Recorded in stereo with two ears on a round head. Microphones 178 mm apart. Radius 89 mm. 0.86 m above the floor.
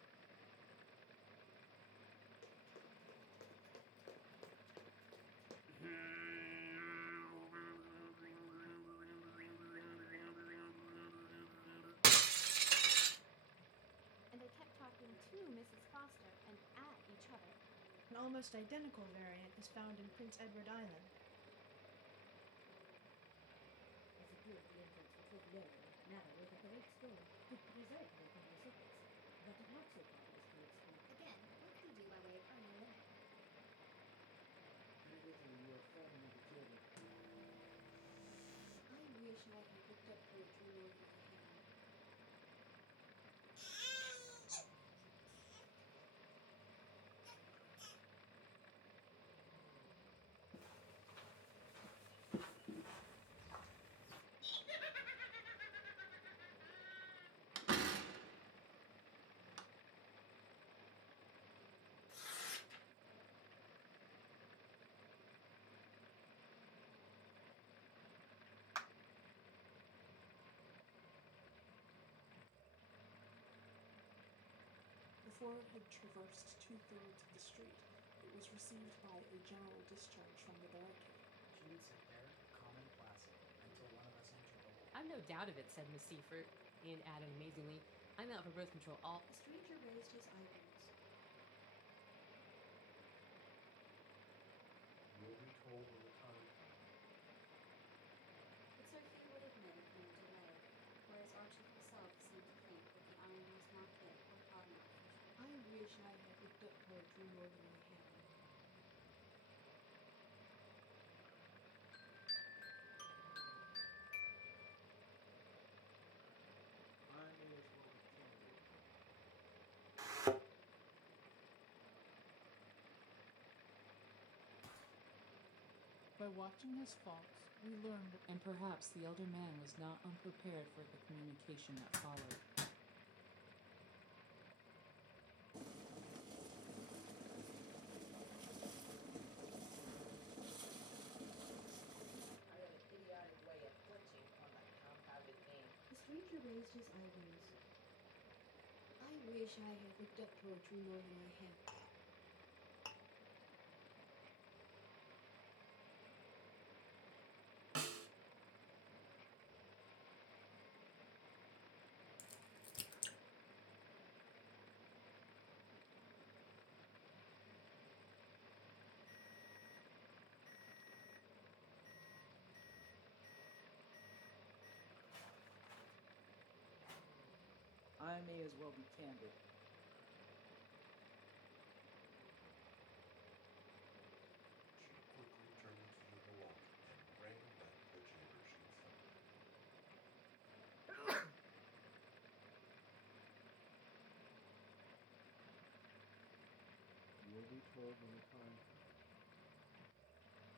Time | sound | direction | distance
2.4 | running footsteps | 70° left (ahead or behind) | 2.5 m
5.7 | singing | 10° right (ahead or behind) | 0.6 m
12.0 | breaking glass | 50° right (ahead or behind) | 0.8 m
14.3 | a woman speaking | 5° left (ahead or behind) | 0.8 m
18.1 | a woman speaking | 40° right (ahead or behind) | 1.0 m
24.2 | a woman speaking | 50° left (ahead or behind) | 0.8 m
31.1 | a woman speaking | 45° right (ahead or behind) | 1.4 m
35.0 | a man speaking | 50° left (ahead or behind) | 1.6 m
37.0 | a microwave | 70° left (ahead or behind) | 2.5 m
38.9 | a woman speaking | 45° left (ahead or behind) | 1.8 m
43.6 | a baby crying | 25° left (ahead or behind) | 2.5 m
50.5 | footsteps | 15° left (ahead or behind) | 4.5 m
54.4 | laughter | 55° left (ahead or behind) | 2 m
57.5 | a door slam | 60° right (ahead or behind) | 0.9 m
62.1 | tearing paper | 80° left | 3 m
68.8 | a clap | 15° right (ahead or behind) | 1.0 m
75.2 | a woman speaking | 35° right (ahead or behind) | 1.3 m
81.5 | a man speaking | 10° right (ahead or behind) | 3.5 m
84.9 | a man speaking | 5° right (ahead or behind) | 0.8 m
89.3 | a woman speaking | 75° left (ahead or behind) | 1.9 m
95.1 | a man speaking | 5° right (ahead or behind) | 3.5 m
98.8 | a woman speaking | 20° left (ahead or behind) | 5 m
105.4 | a woman speaking | 5° right (ahead or behind) | 1.6 m
111.9 | a chime | 75° left (ahead or behind) | 3 m
117.1 | a woman speaking | 70° left (ahead or behind) | 1.7 m
120.0 | a thud | 15° right (ahead or behind) | 0.6 m
124.6 | a gunshot | 15° left (ahead or behind) | 1.4 m
126.2 | a woman speaking | 25° left (ahead or behind) | 0.5 m
128.3 | a woman speaking | 20° right (ahead or behind) | 0.7 m
131.8 | a zipper | 35° left (ahead or behind) | 1.4 m
135.5 | boiling | 20° right (ahead or behind) | 1.2 m
142.5 | a woman speaking | 15° left (ahead or behind) | 4 m
145.9 | a woman speaking | 50° left (ahead or behind) | 2.5 m
149.0 | a woman speaking | 45° left (ahead or behind) | 2 m
151.7 | a clink | 20° left (ahead or behind) | 0.9 m
157.8 | a snare drum | 75° right (ahead or behind) | 1.3 m
162.2 | a crack | 25° left (ahead or behind) | 0.8 m
169.1 | a ringtone | 15° left (ahead or behind) | 5 m
175.0 | footsteps | 25° left (ahead or behind) | 5.5 m
178.0 | a woman speaking | 20° right (ahead or behind) | 1.1 m
184.8 | a man speaking | 10° left (ahead or behind) | 5 m
190.9 | a sneeze | 5° right (ahead or behind) | 0.5 m
197.2 | a man speaking | 30° left (ahead or behind) | 0.8 m